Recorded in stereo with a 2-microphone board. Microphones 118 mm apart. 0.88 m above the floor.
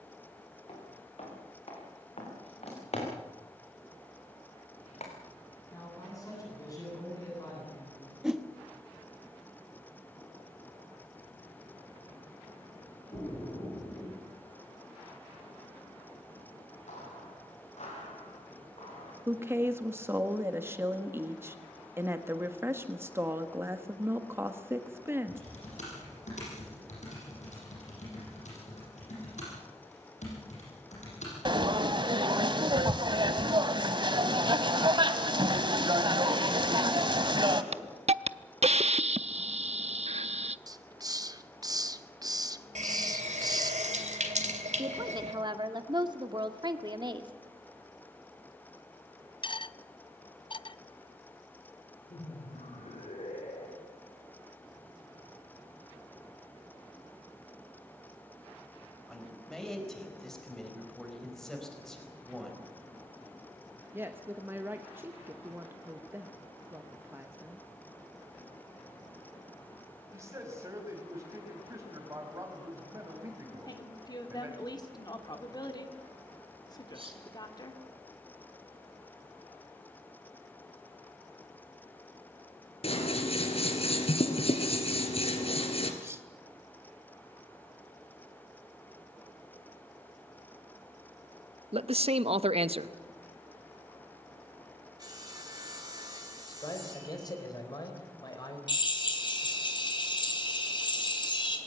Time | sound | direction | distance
0.7 | footsteps | 60° left (ahead or behind) | 8.5 m
5.7 | a man speaking | 30° left (ahead or behind) | 10 m
8.2 | a whoosh | 5° right (ahead or behind) | 1.1 m
13.1 | a splash | 55° left (ahead or behind) | 9 m
16.9 | footsteps | 85° left | 8.5 m
19.3 | a woman speaking | 20° right (ahead or behind) | 1.5 m
25.3 | typing on a keyboard | 80° left | 8.5 m
31.4 | frying | 40° right (ahead or behind) | 1.1 m
37.7 | a hiss | 65° right (ahead or behind) | 0.5 m
40.7 | a hiss | 35° right (ahead or behind) | 0.7 m
42.8 | a running tap | 85° right | 2.5 m
44.8 | a woman speaking | 40° right (ahead or behind) | 1.6 m
49.4 | cutlery clinking | 45° left (ahead or behind) | 0.5 m
52.1 | laughter | 75° left (ahead or behind) | 3 m
59.1 | a man speaking | 5° left (ahead or behind) | 5 m
63.9 | a woman speaking | 20° right (ahead or behind) | 1.1 m
70.1 | a man speaking | 25° right (ahead or behind) | 4.5 m
73.7 | a woman speaking | 35° left (ahead or behind) | 2 m
76.9 | cutlery clinking | 45° right (ahead or behind) | 4 m
82.8 | scissors | 55° left (ahead or behind) | 2.5 m
86.0 | cutlery clinking | 20° right (ahead or behind) | 1.5 m
91.7 | a man speaking | 55° right (ahead or behind) | 0.7 m
95.0 | sawing | 35° right (ahead or behind) | 3.5 m
96.5 | a man speaking | 35° left (ahead or behind) | 4 m
98.7 | a drill | 40° left (ahead or behind) | 3 m